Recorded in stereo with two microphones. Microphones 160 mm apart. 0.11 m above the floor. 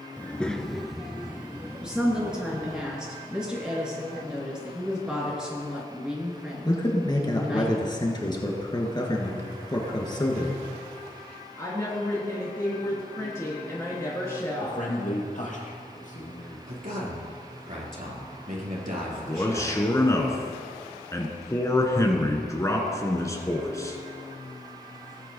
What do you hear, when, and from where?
0.2 s a child speaking: 10° left (ahead or behind), 0.8 m; by 2.8 s 20° right (ahead or behind), 1.8 m
1.8 s a woman speaking: 5° right (ahead or behind), 1.6 m
6.7 s a man speaking: 25° left (ahead or behind), 1.6 m
11.6 s a woman speaking: 20° left (ahead or behind), 1.7 m
14.6 s a man speaking: 55° left (ahead or behind), 2.5 m
16.7 s a man speaking: 55° right (ahead or behind), 2.5 m
19.1 s a man speaking: 20° left (ahead or behind), 1.1 m